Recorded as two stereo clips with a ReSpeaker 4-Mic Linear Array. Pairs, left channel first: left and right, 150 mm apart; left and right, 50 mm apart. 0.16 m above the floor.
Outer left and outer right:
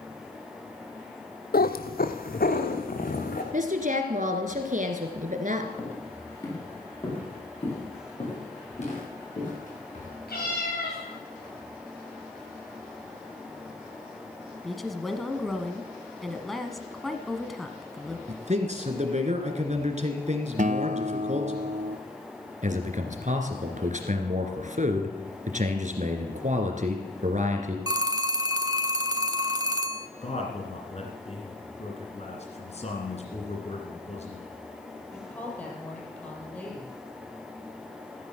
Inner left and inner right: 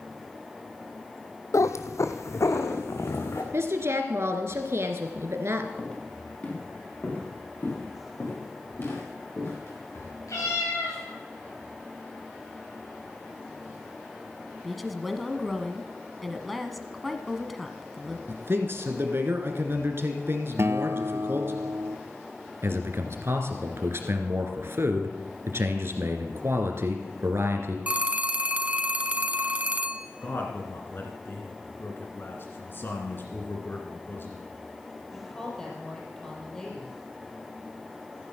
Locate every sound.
1.5 s a cat meowing: 80° left, 0.9 m; by 3.4 s 65° left (ahead or behind), 2 m
3.5 s a woman speaking: 55° right (ahead or behind), 1.8 m
5.8 s footsteps: 15° left (ahead or behind), 6 m; by 10.1 s 55° left (ahead or behind), 8 m
10.3 s a cat meowing: 90° left, 7 m
14.6 s a woman speaking: centre (ahead or behind), 1.2 m
18.3 s a man speaking: 50° right (ahead or behind), 1.9 m
20.6 s a guitar: 55° right (ahead or behind), 0.8 m
22.6 s a man speaking: 55° right (ahead or behind), 2 m
27.9 s a phone ringing: 25° right (ahead or behind), 0.6 m
30.2 s a man speaking: 45° left (ahead or behind), 2 m
35.1 s a woman speaking: 10° left (ahead or behind), 5.5 m